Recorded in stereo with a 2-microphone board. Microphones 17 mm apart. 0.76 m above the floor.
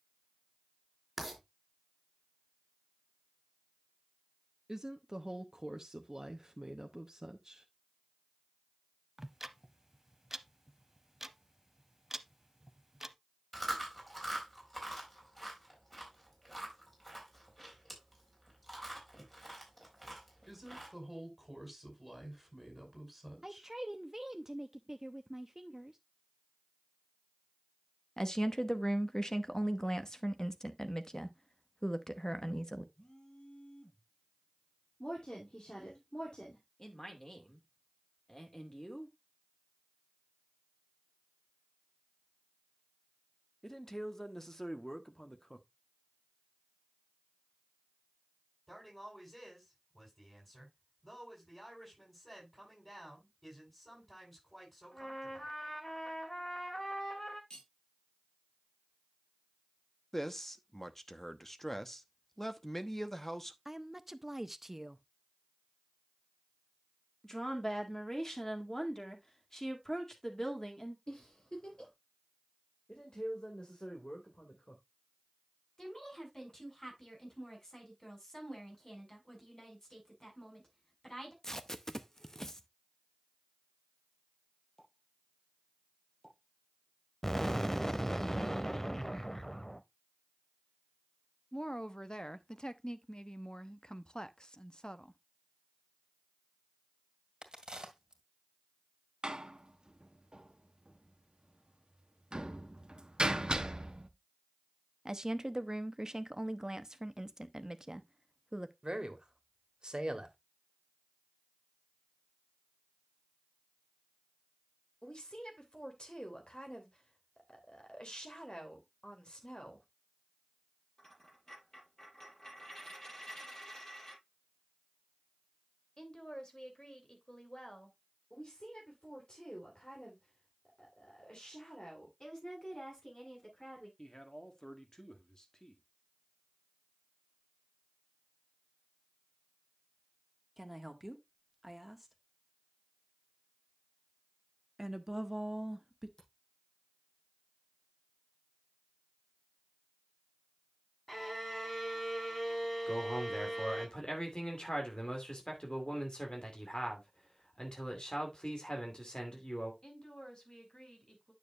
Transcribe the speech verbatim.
Isn't the whole course of life made up of such? Isn't the whole course of life made up of such? I've tried in vain to make it bigger with my fingers. As she entered the room, Grushenka only glanced for an instant at Mitya, who looked at her uneasily. Morton, he shouted. Morton. In my name? A- and you? It entails unnecessary work upon the cook. Starting always is, was the answer, though, as the Irishman said, coming down isn't sometimes quite so comfortable. This, much to her distress, left many of the house. I am much obliged to you. Drawn by admiration and wonder, she approached the building and... It entails unnecessary work upon the cook. There may have been two happier and more excited girls somewhere in Canada or the United States at that moment, but I'd... Moreover there, the technique may be more complex and subtle. As she entered the room, Grushenka only glanced for an instant at Mitya, who looked... Very well. Say aloud. We've seen it before, too. A kind of uh, a shadow on the snow. Indoors, we agreed equally well. We've seen it before, too. A kind of uh, a shadow. It was no good asking any of the crowd. We... He had all thirty-two of his teeth. Can I help you? I asked. And above all... Be- Go home, therefore, and put everything in charge of the most respectable woman-servant that you have, until it shall please heaven to send you a... Indoors we agreed equal...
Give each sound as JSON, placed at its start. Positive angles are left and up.
{"t": 1.2, "sound": "writing", "side_deg": 0, "distance_m": 4.0}
{"t": 4.7, "sound": "a woman speaking", "side_deg": -35, "distance_m": 0.9}
{"t": 9.2, "sound": "ticking", "side_deg": -25, "distance_m": 0.6}
{"t": 13.5, "sound": "chewing", "side_deg": 10, "distance_m": 4.0}
{"t": 20.5, "sound": "a woman speaking", "side_deg": -5, "distance_m": 5.0}
{"t": 23.4, "sound": "a man speaking", "side_deg": -15, "distance_m": 0.6}
{"t": 28.2, "sound": "a woman speaking", "side_deg": 40, "distance_m": 0.9}
{"t": 33.0, "sound": "a phone buzzing", "side_deg": 75, "distance_m": 3.5}
{"t": 35.0, "sound": "a woman speaking", "side_deg": 65, "distance_m": 2.5}
{"t": 36.8, "sound": "a man speaking", "side_deg": 40, "distance_m": 2.0}
{"t": 43.6, "sound": "a man speaking", "side_deg": 25, "distance_m": 1.1}
{"t": 48.7, "sound": "a man speaking", "side_deg": 5, "distance_m": 7.0}
{"t": 54.9, "sound": "a trumpet", "side_deg": 45, "distance_m": 2.5}
{"t": 57.5, "sound": "cutlery clinking", "side_deg": 70, "distance_m": 4.0}
{"t": 60.1, "sound": "a man speaking", "side_deg": 15, "distance_m": 0.9}
{"t": 63.6, "sound": "a woman speaking", "side_deg": -15, "distance_m": 0.6}
{"t": 67.2, "sound": "a woman speaking", "side_deg": 35, "distance_m": 2.0}
{"t": 71.1, "sound": "a giggle", "side_deg": 55, "distance_m": 4.5}
{"t": 72.9, "sound": "a man speaking", "side_deg": 80, "distance_m": 2.0}
{"t": 75.8, "sound": "a woman speaking", "side_deg": 25, "distance_m": 5.5}
{"t": 81.4, "sound": "tape being pulled", "side_deg": 25, "distance_m": 0.7}
{"t": 84.8, "sound": "a pop", "side_deg": 20, "distance_m": 4.0}
{"t": 87.2, "sound": "an explosion", "side_deg": 25, "distance_m": 0.6}
{"t": 91.5, "sound": "a woman speaking", "side_deg": 55, "distance_m": 0.7}
{"t": 97.4, "sound": "a crack", "side_deg": -60, "distance_m": 2.0}
{"t": 99.2, "sound": "a door slam", "side_deg": -65, "distance_m": 0.8}
{"t": 105.0, "sound": "a woman speaking", "side_deg": -45, "distance_m": 0.8}
{"t": 108.8, "sound": "a man speaking", "side_deg": -65, "distance_m": 1.7}
{"t": 115.0, "sound": "a woman speaking", "side_deg": 80, "distance_m": 2.5}
{"t": 121.0, "sound": "a dropped coin", "side_deg": 30, "distance_m": 7.0}
{"t": 126.0, "sound": "a woman speaking", "side_deg": 50, "distance_m": 3.0}
{"t": 128.3, "sound": "a woman speaking", "side_deg": 60, "distance_m": 3.0}
{"t": 132.2, "sound": "a woman speaking", "side_deg": 40, "distance_m": 7.5}
{"t": 134.0, "sound": "a man speaking", "side_deg": 45, "distance_m": 1.7}
{"t": 140.6, "sound": "a woman speaking", "side_deg": 0, "distance_m": 1.5}
{"t": 144.8, "sound": "a woman speaking", "side_deg": -25, "distance_m": 1.1}
{"t": 146.2, "sound": "a camera shutter", "side_deg": 35, "distance_m": 7.0}
{"t": 151.1, "sound": "a violin", "side_deg": 10, "distance_m": 2.5}
{"t": 152.9, "sound": "a man speaking", "side_deg": 55, "distance_m": 2.5}
{"t": 159.8, "sound": "a woman speaking", "side_deg": 55, "distance_m": 4.5}